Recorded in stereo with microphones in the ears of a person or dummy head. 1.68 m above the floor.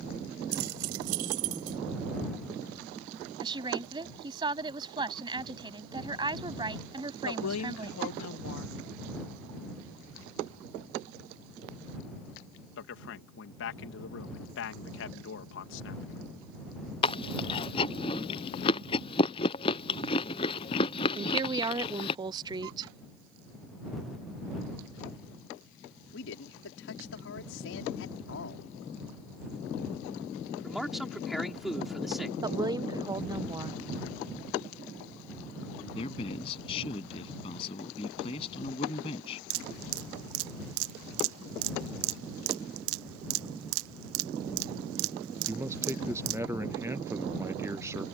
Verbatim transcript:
As she raised it, he saw that it was flushed and agitated, that her eyes were bright, and her frame was trembling. Hold no more. Doctor Frank went back into the room and banged the cabin door upon Snap. And here we are at Wimpole Street. We didn't have to touch the horrid sand at all. Remarks on preparing food for the sick. But William could hold no more. Their beds should, if possible, be placed on a wooden bench. You must take this matter in hand for them, my dear sir.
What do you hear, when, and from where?
0.5 s keys jangling: 80° right
3.4 s a woman speaking: 30° right (ahead or behind)
7.2 s a woman speaking: 85° left
12.8 s a man speaking: 70° left (ahead or behind)
17.0 s chewing: 30° left (ahead or behind)
21.1 s a woman speaking: 30° right (ahead or behind)
26.1 s a man speaking: 70° left (ahead or behind)
30.6 s a man speaking: 5° left (ahead or behind)
32.4 s a woman speaking: 20° right (ahead or behind)
36.0 s a man speaking: 30° left (ahead or behind)
39.5 s dripping: 70° right (ahead or behind)
45.5 s a man speaking: 20° right (ahead or behind)